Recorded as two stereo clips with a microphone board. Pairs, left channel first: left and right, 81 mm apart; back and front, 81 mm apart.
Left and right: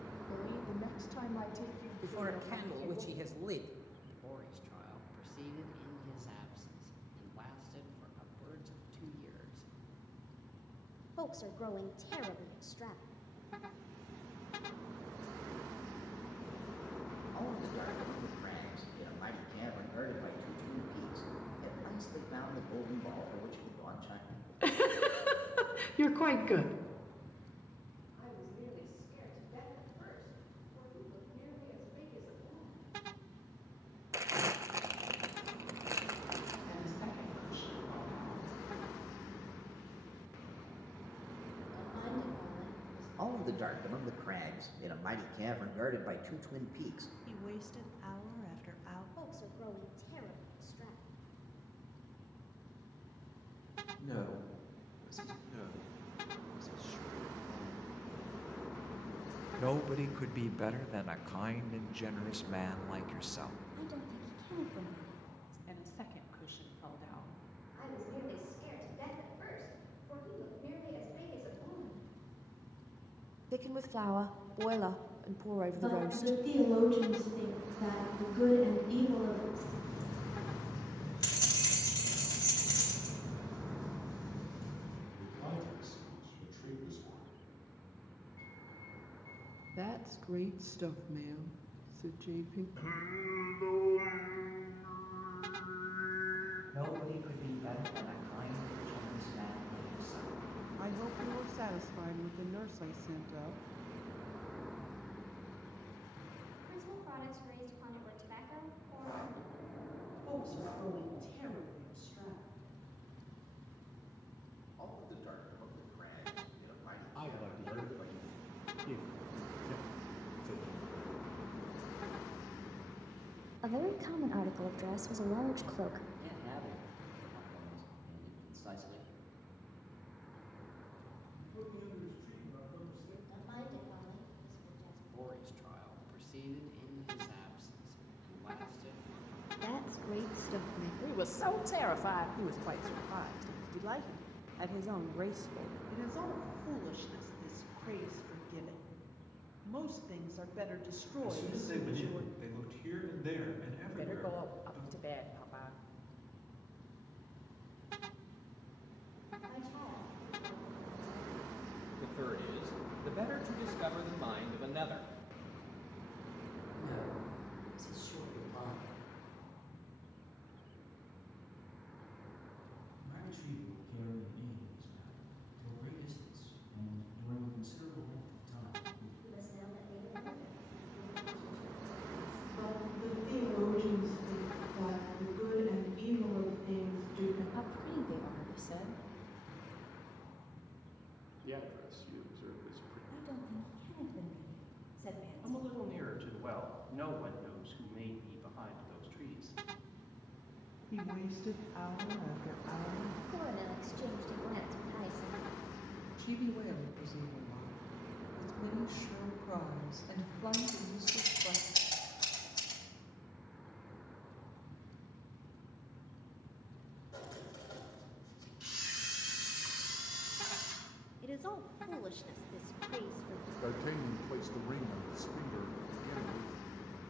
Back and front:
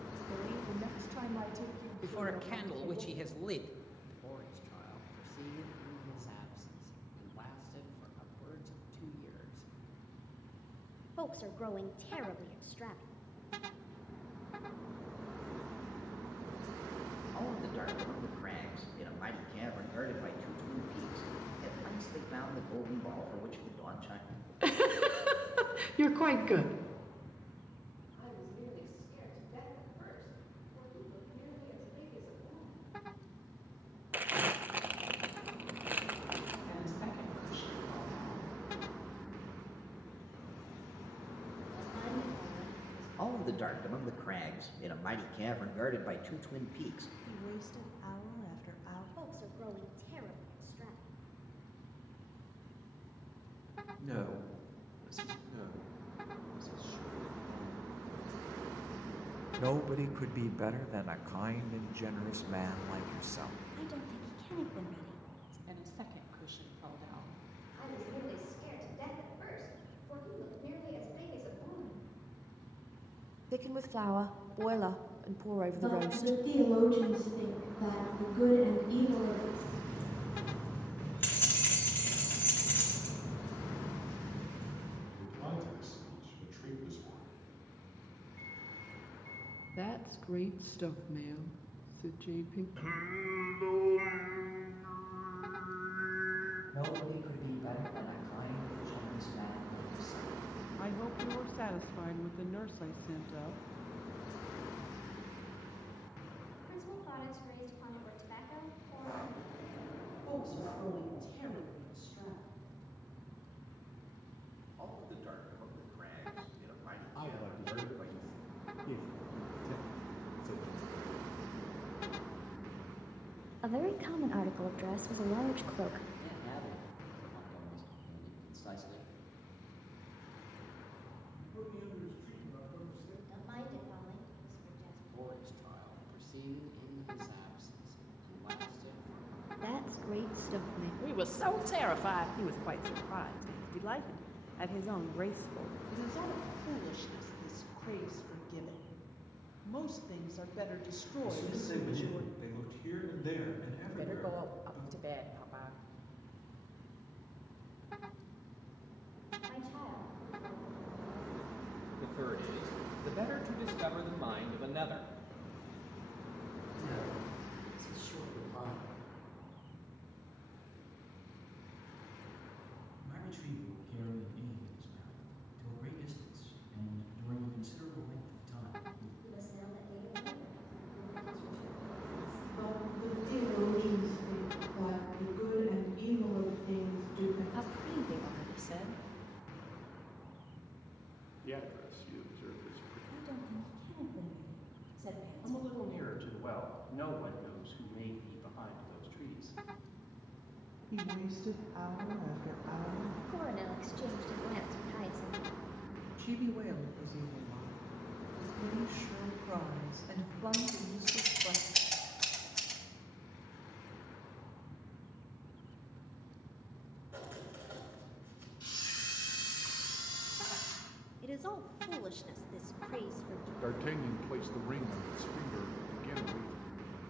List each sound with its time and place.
0.3 s a woman speaking: 85° left, 1.0 m; by 3.0 s 25° left, 2.5 m
2.0 s a man speaking: 100° right, 0.7 m
4.2 s a man speaking: 170° right, 0.9 m
11.2 s a woman speaking: 115° left, 0.6 m
17.3 s a man speaking: 105° left, 1.2 m
24.3 s a giggle: 55° left, 0.7 m
28.1 s a woman speaking: 135° left, 5 m
34.1 s crumpling: 55° right, 0.5 m
36.7 s a woman speaking: 135° left, 4 m
41.7 s a woman speaking: 95° left, 5 m
43.2 s a man speaking: 130° right, 0.7 m
47.3 s a woman speaking: 175° left, 0.9 m
49.2 s a woman speaking: 55° left, 1.3 m
54.0 s a woman speaking: 80° left, 1.6 m
55.4 s a woman speaking: 5° left, 1.0 m
59.6 s a man speaking: 5° right, 0.5 m
63.8 s a woman speaking: 90° right, 1.1 m
65.7 s a woman speaking: 35° left, 1.1 m
67.8 s a woman speaking: 150° left, 5 m
73.5 s a woman speaking: 45° right, 0.5 m
75.8 s a woman speaking: 175° left, 5.5 m
79.5 s keys jangling: 120° left, 1.8 m
85.1 s a man speaking: 90° left, 5 m
88.4 s a microwave: 125° left, 4.5 m
89.8 s a woman speaking: 125° right, 0.6 m
92.8 s singing: 85° left, 1.0 m
96.7 s a man speaking: 155° right, 5 m
100.8 s a woman speaking: 120° right, 0.5 m
106.6 s a woman speaking: 140° right, 3 m
108.9 s footsteps: 135° left, 4.5 m; by 111.2 s 155° left, 4.5 m
110.2 s a woman speaking: 165° left, 4.5 m
114.8 s a man speaking: 65° left, 3 m
117.2 s a man speaking: 165° left, 0.8 m
123.6 s a woman speaking: 65° right, 0.6 m
126.2 s a man speaking: 145° right, 1.9 m
131.4 s a man speaking: 130° left, 5 m
133.3 s a woman speaking: 80° left, 3.5 m
135.1 s a man speaking: 5° right, 1.8 m
139.6 s a woman speaking: 45° left, 0.6 m
141.0 s a woman speaking: 105° left, 0.5 m
142.4 s a woman speaking: 120° right, 0.5 m
145.9 s a woman speaking: 150° right, 1.3 m
151.2 s a man speaking: 165° right, 3 m
153.9 s a woman speaking: 35° left, 0.9 m
159.4 s a woman speaking: 80° left, 4.5 m
162.0 s a man speaking: 35° right, 0.7 m
166.8 s a woman speaking: 110° left, 2.5 m
173.1 s a man speaking: 85° left, 6 m
179.2 s a woman speaking: 155° left, 3 m
182.5 s a woman speaking: 170° right, 4 m
187.5 s a woman speaking: 100° left, 1.1 m
191.4 s a man speaking: 120° right, 1.3 m
193.1 s a woman speaking: 30° left, 1.9 m
195.4 s a woman speaking: 170° right, 2 m
200.9 s a woman speaking: 30° left, 1.0 m
203.3 s a woman speaking: 80° right, 0.7 m
206.2 s a woman speaking: 60° left, 1.8 m
210.5 s scissors: 100° left, 1.7 m
217.1 s writing: 65° left, 3.5 m
218.6 s a camera shutter: 170° right, 4 m
221.2 s a woman speaking: 120° left, 0.5 m
223.6 s a man speaking: 110° left, 0.7 m